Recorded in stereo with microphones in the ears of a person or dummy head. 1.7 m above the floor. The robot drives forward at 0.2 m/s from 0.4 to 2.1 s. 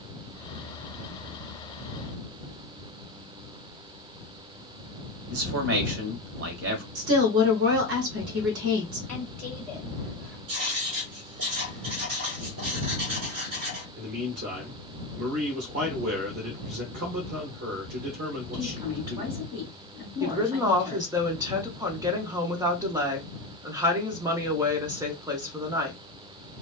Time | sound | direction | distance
5.3 | a man speaking | 75° right (ahead or behind) | 0.9 m
7.0 | a woman speaking | 55° right (ahead or behind) | 0.7 m
9.1 | a woman speaking | 10° left (ahead or behind) | 1.6 m
10.5 | writing | 50° right (ahead or behind) | 1.5 m
14.0 | a man speaking | 55° right (ahead or behind) | 0.7 m
18.5 | a woman speaking | 20° right (ahead or behind) | 1.8 m
20.2 | a woman speaking | 15° right (ahead or behind) | 0.7 m